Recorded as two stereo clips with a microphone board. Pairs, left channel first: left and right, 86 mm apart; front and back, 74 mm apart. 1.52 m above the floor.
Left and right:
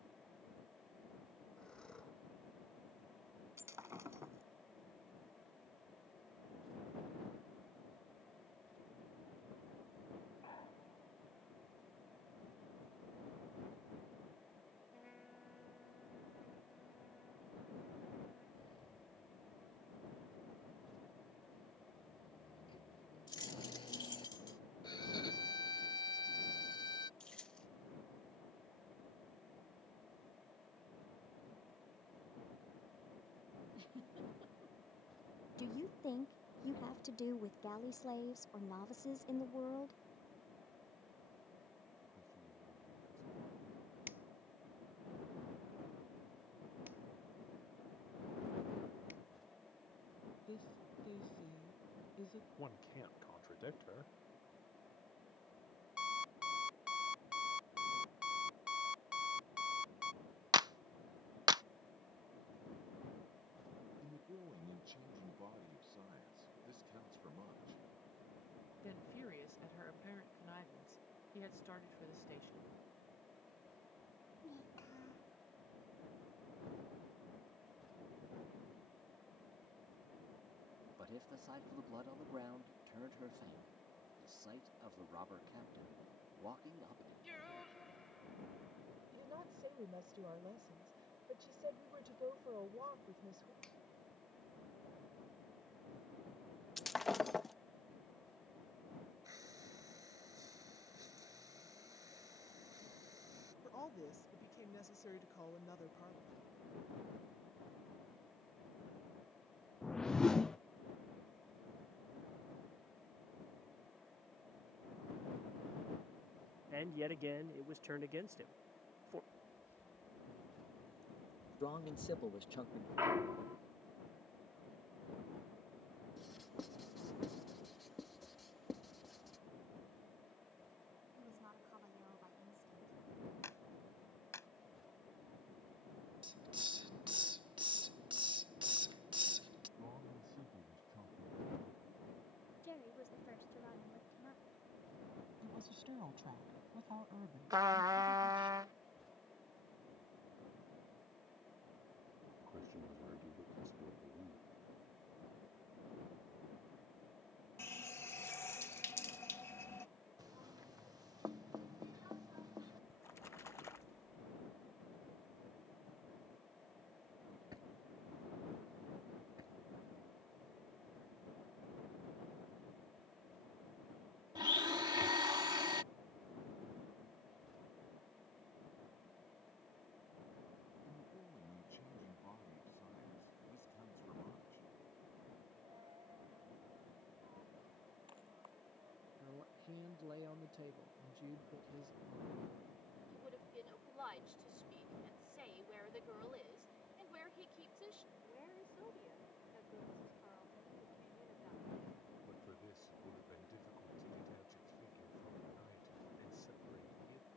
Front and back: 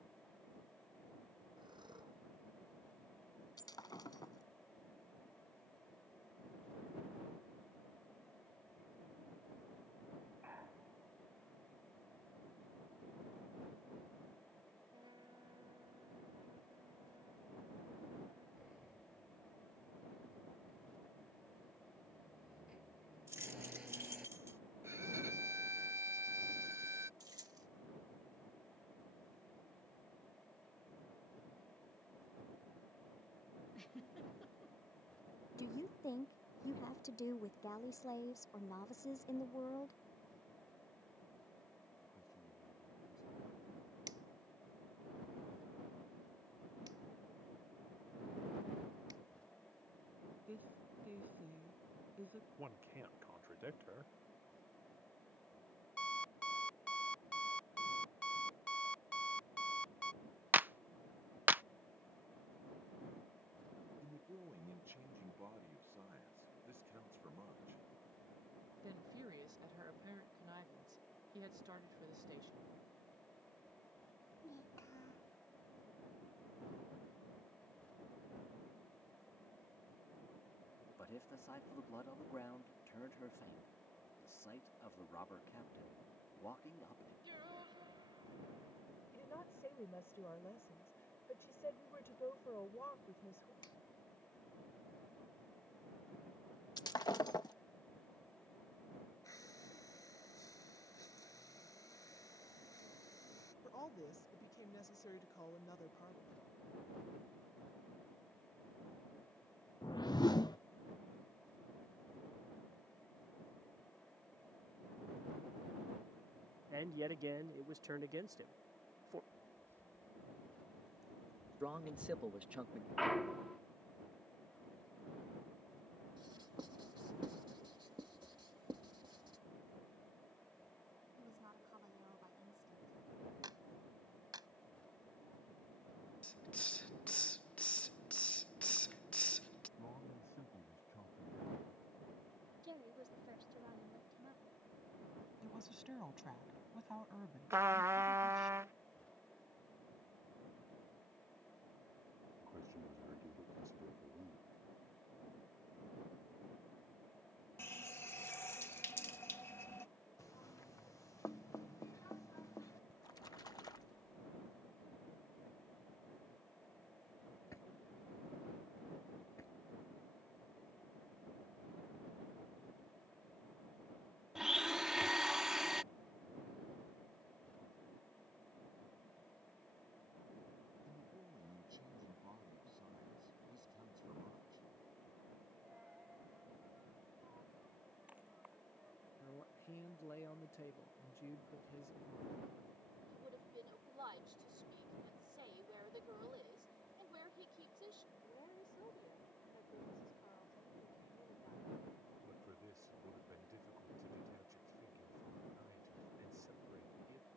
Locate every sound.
1.6 s breathing: 170° left
3.6 s breaking glass: 30° right
10.4 s a clunk: 115° left
14.9 s a trumpet: 170° right
18.6 s a sliding door: 100° left
23.3 s keys jangling: 125° left
24.8 s a violin: 125° left
27.2 s keys jangling: 165° left
33.7 s a giggle: 85° right
35.6 s a woman speaking: 40° left
42.0 s a man speaking: 40° right
44.1 s a finger snap: 155° right
50.5 s a woman speaking: 110° left
52.6 s a man speaking: 120° left
56.0 s an alarm clock: 35° right
60.5 s a clap: 120° right
64.0 s a man speaking: 125° right
68.8 s a woman speaking: 150° left
74.4 s a child speaking: 40° left
81.0 s a man speaking: 55° right
87.2 s singing: 175° left
89.1 s a woman speaking: 60° right
93.6 s a finger snap: 10° left
96.8 s breaking glass: straight ahead
99.2 s breathing: 45° right
103.6 s a woman speaking: 35° left
109.8 s a whoosh: 5° left
116.7 s a man speaking: 145° right
119.3 s footsteps: 140° left; by 122.6 s 35° right
121.6 s a man speaking: 105° left
123.0 s a clunk: 85° right
126.2 s writing: straight behind
131.2 s a woman speaking: 145° right
133.4 s a clap: 150° left
136.2 s a hiss: 75° right
139.8 s a man speaking: 55° right
142.6 s a woman speaking: 150° left
145.4 s a woman speaking: 100° right
147.5 s a trumpet: 130° right
152.4 s a man speaking: 140° right
157.6 s a running tap: 40° left
160.2 s knocking: 50° right
162.9 s a splash: 30° left
167.5 s a drawer: 50° right
174.3 s a blender: 100° right
180.8 s a man speaking: 150° left
185.6 s a dropped coin: 110° right
189.2 s a man speaking: 55° right
193.1 s a woman speaking: 170° right
198.1 s a woman speaking: 15° left
202.2 s a man speaking: 135° left